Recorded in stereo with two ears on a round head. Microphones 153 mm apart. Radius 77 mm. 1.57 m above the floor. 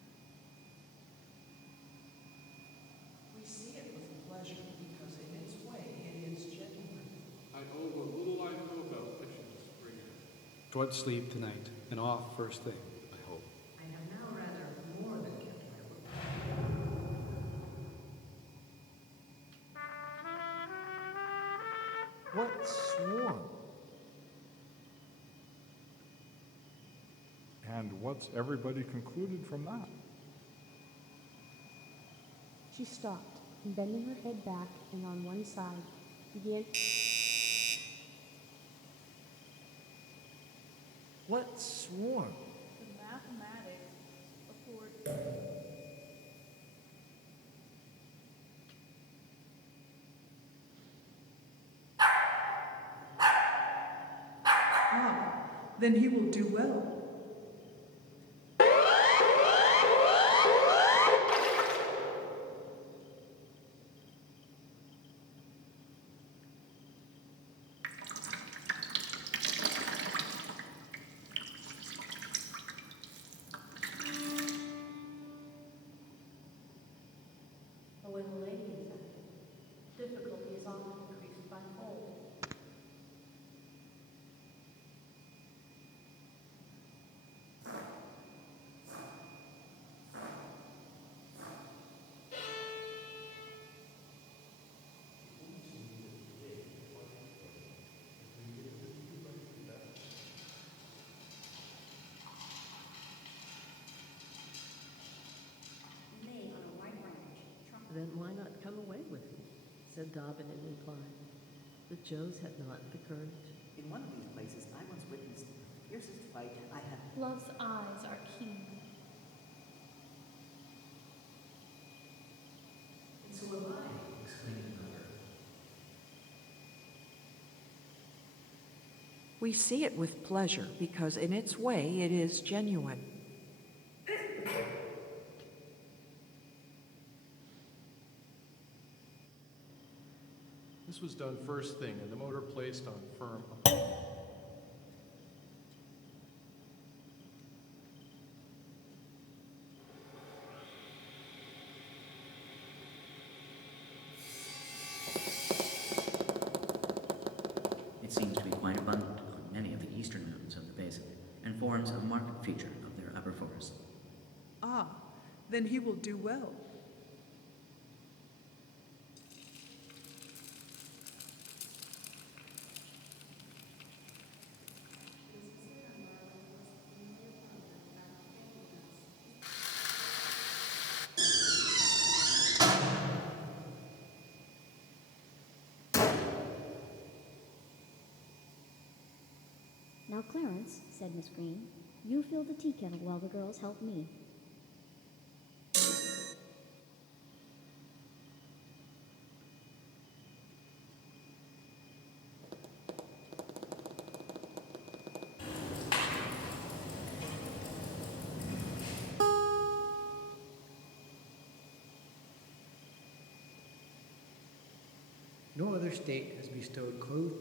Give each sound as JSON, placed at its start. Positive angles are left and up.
{"t": 3.3, "sound": "a woman speaking", "side_deg": -5, "distance_m": 7.0}
{"t": 7.5, "sound": "a man speaking", "side_deg": 55, "distance_m": 4.5}
{"t": 10.7, "sound": "a man speaking", "side_deg": 35, "distance_m": 1.2}
{"t": 13.8, "sound": "a man speaking", "side_deg": -80, "distance_m": 6.0}
{"t": 16.1, "sound": "a whoosh", "side_deg": 30, "distance_m": 6.0}
{"t": 19.8, "sound": "a trumpet", "side_deg": 70, "distance_m": 0.6}
{"t": 22.3, "sound": "a man speaking", "side_deg": -25, "distance_m": 0.9}
{"t": 27.6, "sound": "a man speaking", "side_deg": -15, "distance_m": 0.9}
{"t": 32.7, "sound": "a woman speaking", "side_deg": -20, "distance_m": 0.7}
{"t": 36.7, "sound": "a doorbell", "side_deg": -45, "distance_m": 1.6}
{"t": 41.3, "sound": "a man speaking", "side_deg": -50, "distance_m": 0.9}
{"t": 42.8, "sound": "a woman speaking", "side_deg": -20, "distance_m": 2.5}
{"t": 45.0, "sound": "a pop", "side_deg": -50, "distance_m": 4.5}
{"t": 52.0, "sound": "a dog barking", "side_deg": -25, "distance_m": 5.0}
{"t": 54.9, "sound": "a woman speaking", "side_deg": -65, "distance_m": 3.0}
{"t": 58.6, "sound": "a siren", "side_deg": 60, "distance_m": 3.0}
{"t": 61.3, "sound": "a splash", "side_deg": 5, "distance_m": 3.0}
{"t": 67.8, "sound": "dripping", "side_deg": -70, "distance_m": 2.0}
{"t": 74.0, "sound": "a violin", "side_deg": -70, "distance_m": 4.5}
{"t": 78.0, "sound": "a woman speaking", "side_deg": -10, "distance_m": 9.0}
{"t": 82.4, "sound": "snoring", "side_deg": -15, "distance_m": 0.5}
{"t": 87.6, "sound": "footsteps", "side_deg": -75, "distance_m": 5.0}
{"t": 92.3, "sound": "a violin", "side_deg": 45, "distance_m": 3.0}
{"t": 95.2, "sound": "a man speaking", "side_deg": 10, "distance_m": 6.0}
{"t": 100.0, "sound": "dripping", "side_deg": 35, "distance_m": 8.5}
{"t": 106.1, "sound": "a woman speaking", "side_deg": 55, "distance_m": 4.5}
{"t": 107.9, "sound": "a woman speaking", "side_deg": -10, "distance_m": 1.3}
{"t": 113.8, "sound": "a man speaking", "side_deg": 15, "distance_m": 3.5}
{"t": 117.2, "sound": "a woman speaking", "side_deg": -35, "distance_m": 2.5}
{"t": 123.2, "sound": "a man speaking", "side_deg": -75, "distance_m": 6.0}
{"t": 129.4, "sound": "a woman speaking", "side_deg": -10, "distance_m": 0.8}
{"t": 134.1, "sound": "a sneeze", "side_deg": 40, "distance_m": 5.5}
{"t": 140.9, "sound": "a man speaking", "side_deg": 0, "distance_m": 1.9}
{"t": 143.7, "sound": "a clunk", "side_deg": 40, "distance_m": 0.9}
{"t": 149.8, "sound": "sawing", "side_deg": 0, "distance_m": 7.0}
{"t": 155.1, "sound": "tapping", "side_deg": -30, "distance_m": 0.9}
{"t": 158.0, "sound": "a man speaking", "side_deg": -70, "distance_m": 2.5}
{"t": 164.6, "sound": "a woman speaking", "side_deg": 60, "distance_m": 0.9}
{"t": 169.2, "sound": "frying", "side_deg": 60, "distance_m": 4.5}
{"t": 175.3, "sound": "a woman speaking", "side_deg": -50, "distance_m": 6.5}
{"t": 179.4, "sound": "sawing", "side_deg": 75, "distance_m": 1.0}
{"t": 181.2, "sound": "a door slam", "side_deg": -20, "distance_m": 2.0}
{"t": 185.9, "sound": "a gunshot", "side_deg": 20, "distance_m": 2.0}
{"t": 190.1, "sound": "a woman speaking", "side_deg": 40, "distance_m": 0.6}
{"t": 195.7, "sound": "a chime", "side_deg": -65, "distance_m": 0.8}
{"t": 202.4, "sound": "tapping", "side_deg": -35, "distance_m": 1.0}
{"t": 205.4, "sound": "ticking", "side_deg": 30, "distance_m": 8.5}
{"t": 209.2, "sound": "a guitar", "side_deg": -70, "distance_m": 0.7}
{"t": 215.6, "sound": "a man speaking", "side_deg": -55, "distance_m": 1.3}